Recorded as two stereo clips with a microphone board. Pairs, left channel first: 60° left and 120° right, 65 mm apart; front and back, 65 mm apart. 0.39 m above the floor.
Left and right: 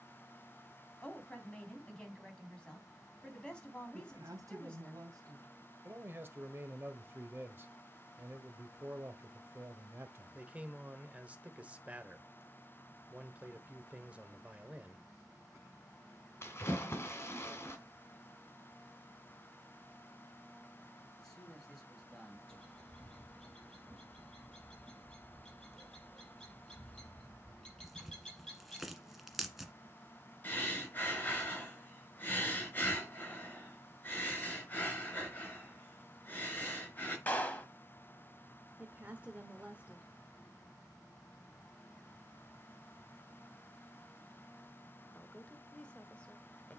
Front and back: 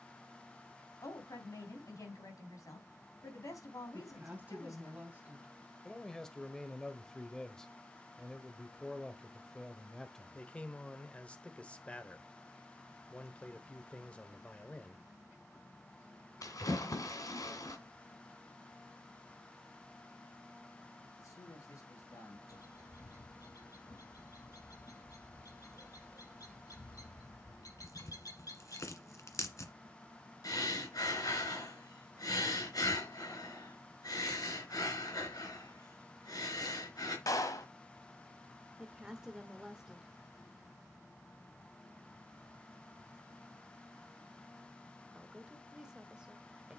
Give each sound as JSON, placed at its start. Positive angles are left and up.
{"t": 1.0, "sound": "a woman speaking", "azimuth_deg": -10, "distance_m": 3.5}
{"t": 3.9, "sound": "a woman speaking", "azimuth_deg": -120, "distance_m": 2.5}
{"t": 5.8, "sound": "a man speaking", "azimuth_deg": -80, "distance_m": 1.2}
{"t": 10.3, "sound": "a man speaking", "azimuth_deg": -60, "distance_m": 1.1}
{"t": 16.4, "sound": "a splash", "azimuth_deg": 15, "distance_m": 2.0}
{"t": 21.2, "sound": "a man speaking", "azimuth_deg": -25, "distance_m": 6.5}
{"t": 22.5, "sound": "a bird", "azimuth_deg": -20, "distance_m": 3.5}
{"t": 27.8, "sound": "tearing paper", "azimuth_deg": -35, "distance_m": 1.6}
{"t": 30.4, "sound": "breathing", "azimuth_deg": 0, "distance_m": 4.0}
{"t": 37.3, "sound": "a clap", "azimuth_deg": 0, "distance_m": 1.6}
{"t": 38.8, "sound": "a woman speaking", "azimuth_deg": -115, "distance_m": 1.1}
{"t": 45.1, "sound": "a woman speaking", "azimuth_deg": 115, "distance_m": 1.2}